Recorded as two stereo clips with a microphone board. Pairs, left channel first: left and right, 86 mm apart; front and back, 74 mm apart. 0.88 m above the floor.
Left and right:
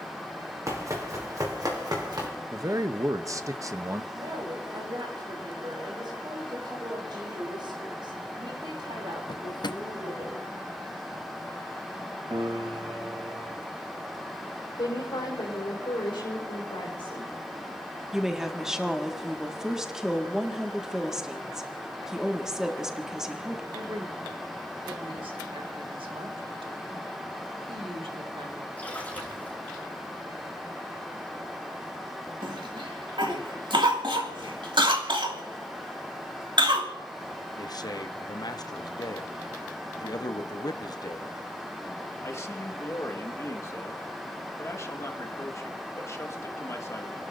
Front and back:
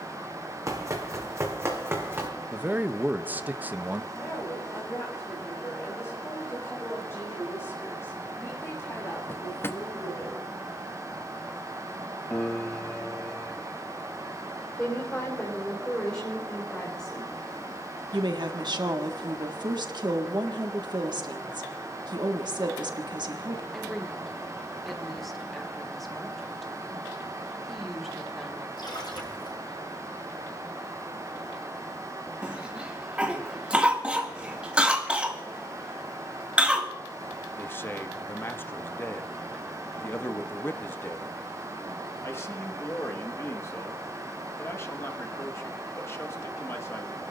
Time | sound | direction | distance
0.7 | running footsteps | 140° right | 3 m
2.5 | a man speaking | 120° right | 0.7 m
4.1 | a woman speaking | 60° right | 7.5 m
9.3 | a drawer | 60° left | 0.5 m
12.3 | a piano | 70° right | 1.3 m
14.8 | a woman speaking | 70° left | 4 m
18.1 | a woman speaking | 170° right | 1.7 m
23.7 | a woman speaking | 90° right | 2 m
28.8 | a splash | 15° left | 6 m
32.4 | a cough | 105° right | 2 m
37.6 | a man speaking | 55° left | 0.9 m
42.2 | a man speaking | 45° left | 1.4 m